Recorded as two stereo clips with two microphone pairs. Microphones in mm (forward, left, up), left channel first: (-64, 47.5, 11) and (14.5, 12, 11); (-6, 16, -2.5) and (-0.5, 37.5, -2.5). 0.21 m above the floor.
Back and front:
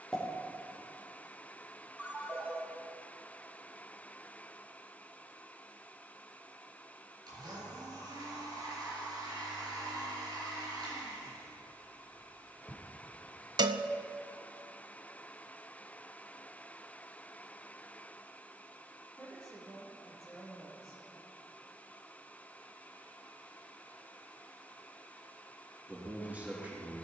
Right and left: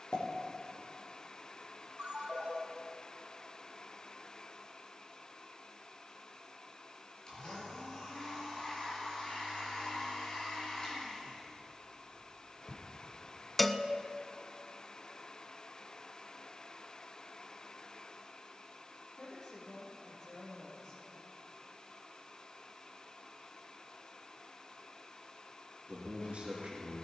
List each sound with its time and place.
0.1 s a pop: 120° right, 5 m
2.0 s a ringtone: 55° left, 2.5 m
7.3 s a blender: 55° right, 5 m
13.6 s a cowbell: 20° right, 0.5 m
19.2 s a woman speaking: 110° right, 5 m
25.9 s a man speaking: 50° left, 3.5 m